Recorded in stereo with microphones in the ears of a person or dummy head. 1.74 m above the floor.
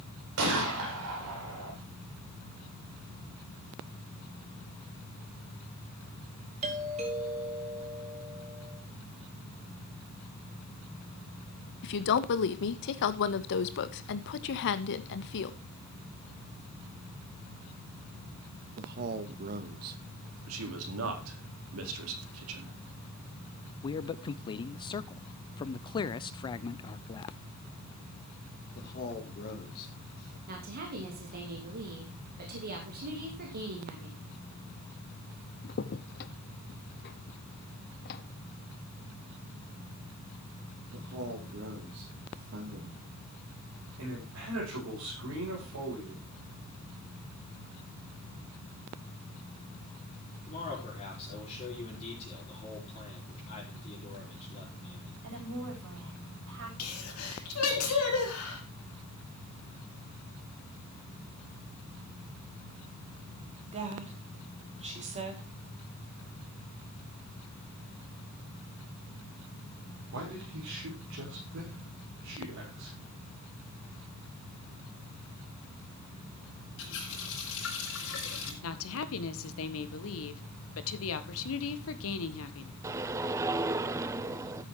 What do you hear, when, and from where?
0.4 s a gunshot: 75° right (ahead or behind), 6.5 m
6.6 s a doorbell: 35° right (ahead or behind), 4 m
11.8 s a woman speaking: 60° left (ahead or behind), 1.3 m
18.8 s a man speaking: 50° right (ahead or behind), 1.6 m
20.4 s a man speaking: 80° right, 4 m
23.8 s a man speaking: 25° left (ahead or behind), 0.5 m
28.8 s a man speaking: 50° left (ahead or behind), 3 m
30.5 s a woman speaking: 50° right (ahead or behind), 3 m
35.6 s a crack: 55° left (ahead or behind), 1.0 m
40.9 s a man speaking: 60° right (ahead or behind), 3 m
44.0 s a man speaking: 80° right, 6 m
50.5 s a man speaking: 35° left (ahead or behind), 4.5 m
55.2 s a woman speaking: 70° right (ahead or behind), 8 m
56.8 s a sneeze: 85° left, 4.5 m
63.7 s a woman speaking: 35° right (ahead or behind), 3 m
70.1 s a man speaking: 70° right (ahead or behind), 6 m
76.8 s a running tap: 70° left (ahead or behind), 5.5 m
78.6 s a woman speaking: 75° left (ahead or behind), 1.6 m
82.8 s a whoosh: 15° right (ahead or behind), 0.6 m